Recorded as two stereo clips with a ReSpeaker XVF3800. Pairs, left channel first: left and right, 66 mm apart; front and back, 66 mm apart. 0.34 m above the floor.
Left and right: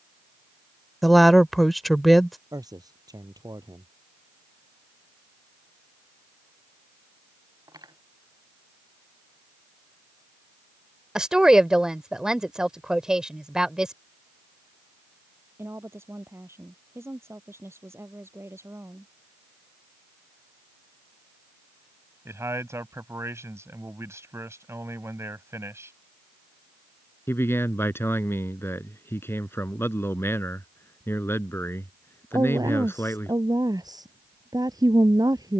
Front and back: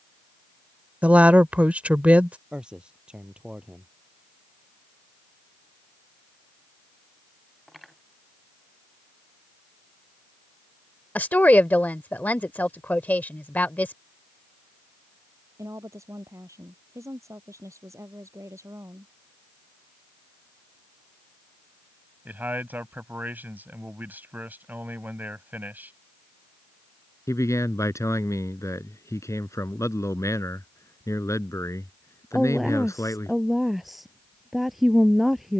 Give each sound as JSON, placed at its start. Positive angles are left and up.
{"t": 1.0, "sound": "a woman speaking", "azimuth_deg": 180}
{"t": 2.5, "sound": "a man speaking", "azimuth_deg": -105}
{"t": 7.7, "sound": "cutlery clinking", "azimuth_deg": -90}
{"t": 11.2, "sound": "a woman speaking", "azimuth_deg": -25}
{"t": 15.6, "sound": "a woman speaking", "azimuth_deg": -140}
{"t": 22.2, "sound": "a man speaking", "azimuth_deg": -125}
{"t": 27.3, "sound": "a man speaking", "azimuth_deg": 35}
{"t": 32.3, "sound": "a woman speaking", "azimuth_deg": -90}